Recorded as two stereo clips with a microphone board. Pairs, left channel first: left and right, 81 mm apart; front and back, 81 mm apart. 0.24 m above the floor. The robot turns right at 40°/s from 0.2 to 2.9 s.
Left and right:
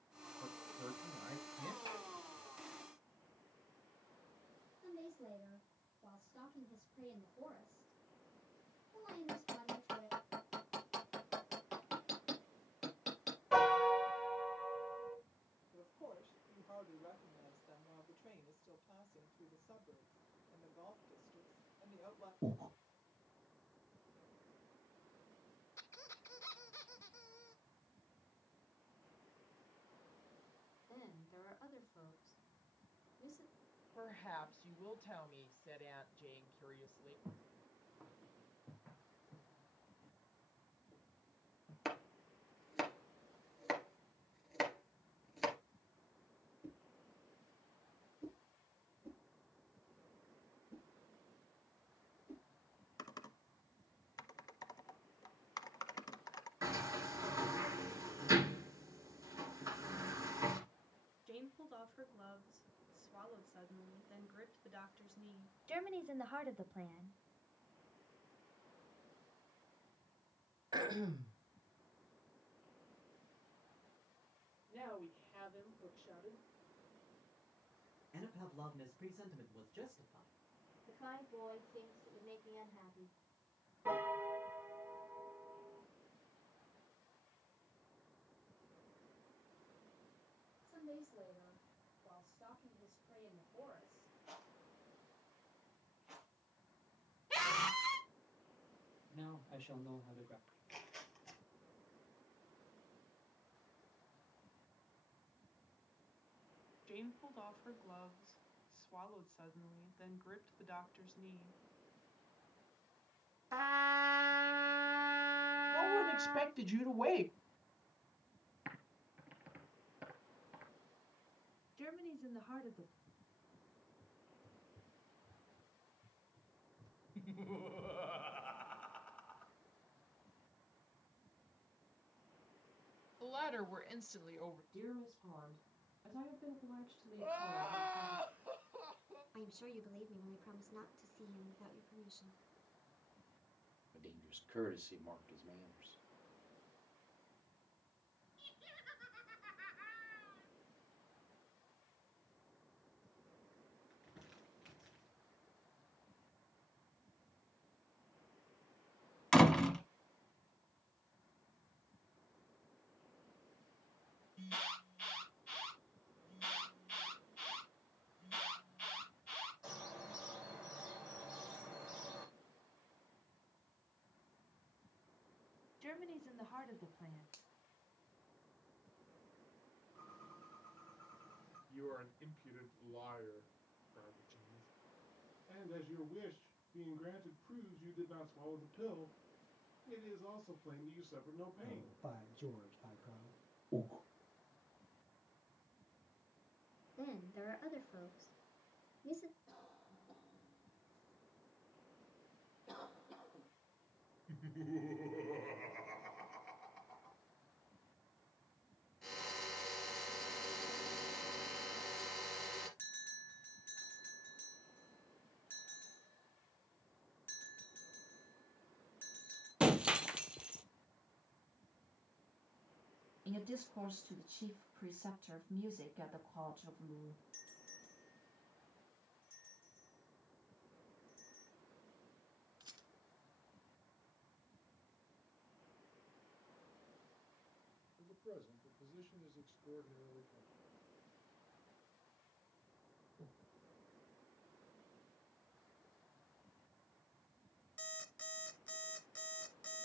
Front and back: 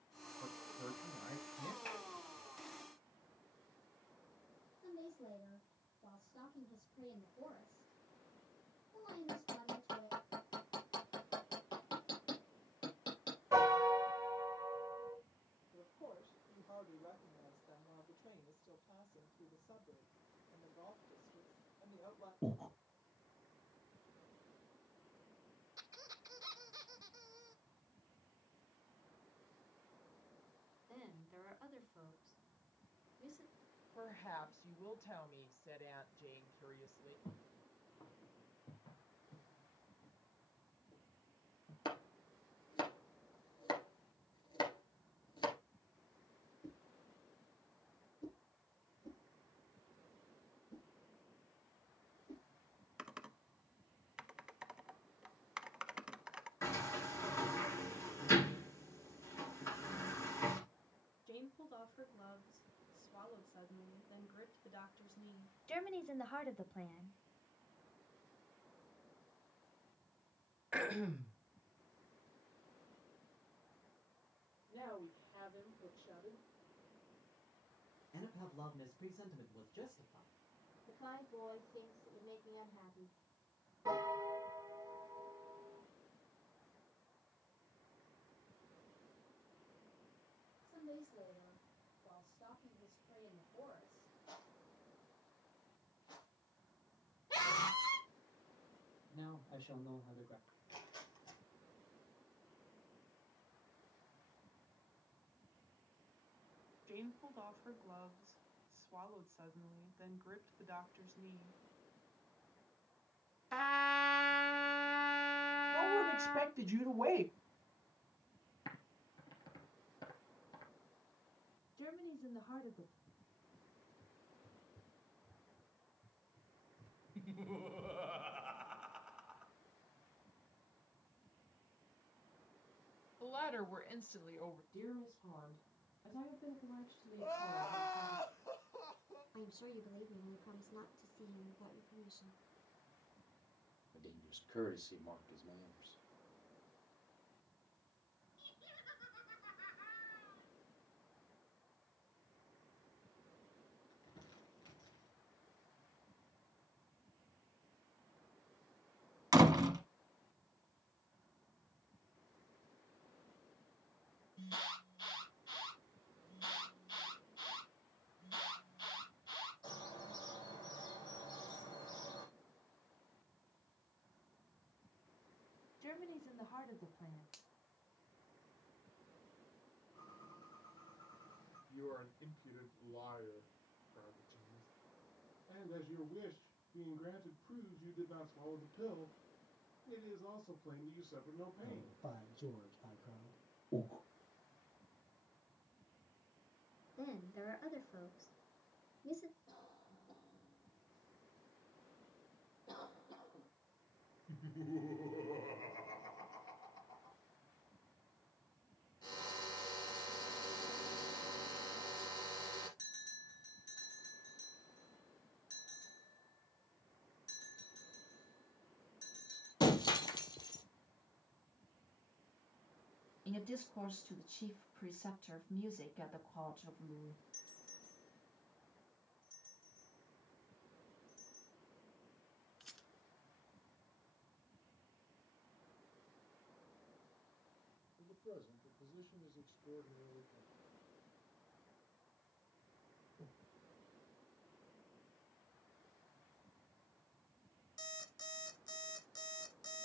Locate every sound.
0.4 s a man speaking: 70° right, 4 m; by 1.8 s 15° right, 4 m
1.9 s a clap: 75° right, 4 m; by 2.1 s 65° right, 4 m
4.8 s a woman speaking: straight ahead, 6 m
9.1 s hammering: straight ahead, 5.5 m
13.5 s a piano: straight behind, 1.1 m
15.7 s a woman speaking: 10° left, 5.5 m
22.4 s breathing: 95° right, 0.8 m
25.8 s a squeak: 140° left, 0.6 m
30.9 s a woman speaking: 105° left, 2 m
34.0 s a woman speaking: 35° left, 1.4 m
37.2 s footsteps: 35° right, 1.2 m; by 41.8 s 25° left, 4.5 m
41.9 s chopping: straight ahead, 1.7 m
46.6 s a whoosh: 30° right, 3.5 m
53.0 s typing on a keyboard: 105° left, 0.5 m
56.6 s a sliding door: 50° right, 2.5 m
61.3 s a woman speaking: 10° right, 3 m
65.7 s a woman speaking: 55° right, 0.9 m
70.7 s throat clearing: 105° right, 2 m
74.7 s a woman speaking: 10° left, 5.5 m
78.1 s a man speaking: 10° right, 4.5 m
80.9 s a woman speaking: 25° left, 5 m
83.8 s a piano: 150° right, 0.5 m
90.7 s a woman speaking: 15° right, 5.5 m
94.3 s a rattle: 5° right, 3.5 m
97.3 s a scream: 10° left, 3.5 m
99.1 s a man speaking: 5° left, 6 m
100.5 s tearing paper: 5° left, 3 m
106.9 s a woman speaking: 155° left, 1.2 m
113.5 s a trumpet: 80° right, 1.3 m
115.7 s a man speaking: 175° right, 1.4 m
118.7 s typing on a keyboard: 20° right, 1.9 m
121.8 s a woman speaking: straight ahead, 3.5 m
123.1 s a cupboard door: 110° right, 1.5 m
127.2 s laughter: 125° left, 0.9 m
133.2 s a woman speaking: 5° left, 0.9 m
134.7 s a woman speaking: 10° right, 2.5 m
137.2 s crying: 30° right, 1.1 m
139.3 s a woman speaking: 5° left, 2.5 m
143.9 s a man speaking: 15° right, 4 m
148.4 s laughter: 5° left, 4 m
153.9 s crumpling: 5° right, 4 m
159.3 s a door slam: 170° left, 1.2 m
164.4 s an alarm: 15° left, 7 m
169.6 s a bird: 5° right, 8 m
175.8 s a woman speaking: 10° left, 1.6 m
177.3 s a finger snap: 100° right, 1.4 m
179.9 s a bird: 20° left, 4 m
181.7 s a man speaking: 10° left, 4.5 m
185.5 s a man speaking: 5° left, 5.5 m
191.6 s a man speaking: 15° left, 7.5 m
193.7 s breathing: 20° right, 4 m
197.0 s a woman speaking: 40° left, 2.5 m
199.5 s a cough: straight ahead, 7 m
204.3 s laughter: 10° left, 4.5 m
209.0 s a drill: 5° left, 3.5 m
212.8 s a bell: 25° left, 2.5 m
219.6 s breaking glass: 15° right, 0.5 m
223.2 s a woman speaking: 50° right, 1.6 m
227.3 s a doorbell: 10° right, 5.5 m
232.6 s a rattle: 85° right, 1.2 m
238.0 s a man speaking: 5° left, 4.5 m
243.2 s breathing: 110° right, 2.5 m
247.8 s an alarm clock: 20° left, 1.3 m